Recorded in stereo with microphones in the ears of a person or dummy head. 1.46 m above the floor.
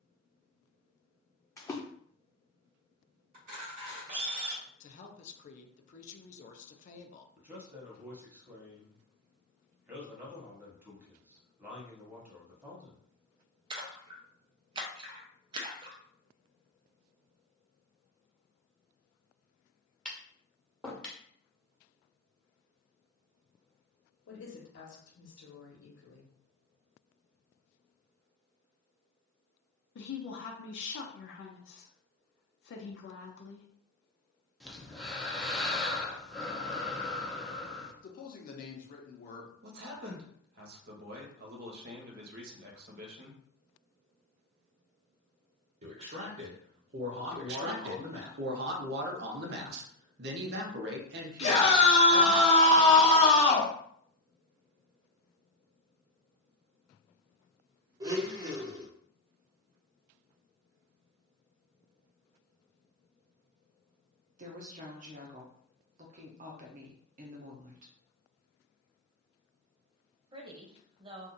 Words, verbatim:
To help us create the preaching resource to Fable. Just then a voice exclaimed, "Here's another one of them toolkits, lying in the water of the fountain." "What is it?" asked Mister Rory eagerly. "But he will have me shot, Your Highness," said he gladly. Supposing the names written were... "What's happened?" asked the boy, a little ashamed of his recent exhibition. "You extracted, pour hot water on the mast. Pour hot water on the mast, then evaporate and..." There was John Giago, looking up at me in the moonlight. Pretty, though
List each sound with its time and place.
1.6 s a splash: 20° left (ahead or behind), 0.9 m
3.3 s a camera shutter: 45° right (ahead or behind), 1.7 m
4.8 s a woman speaking: 40° left (ahead or behind), 0.6 m
7.4 s a man speaking: 10° right (ahead or behind), 1.3 m
13.7 s a splash: 30° right (ahead or behind), 0.7 m
20.1 s tapping: 5° left (ahead or behind), 0.9 m
24.3 s a woman speaking: 70° left (ahead or behind), 1.1 m
29.9 s a woman speaking: 65° left (ahead or behind), 0.7 m
34.6 s breathing: centre (ahead or behind), 0.7 m
38.0 s a man speaking: 50° left (ahead or behind), 0.9 m
39.6 s a man speaking: 60° right (ahead or behind), 1.2 m
45.8 s a man speaking: 50° right (ahead or behind), 0.9 m
47.3 s a man speaking: 65° right (ahead or behind), 0.8 m
51.4 s a scream: 40° left (ahead or behind), 1.2 m
58.0 s a blender: 25° right (ahead or behind), 0.8 m
64.4 s a woman speaking: 40° right (ahead or behind), 0.7 m
70.3 s a woman speaking: 25° right (ahead or behind), 0.9 m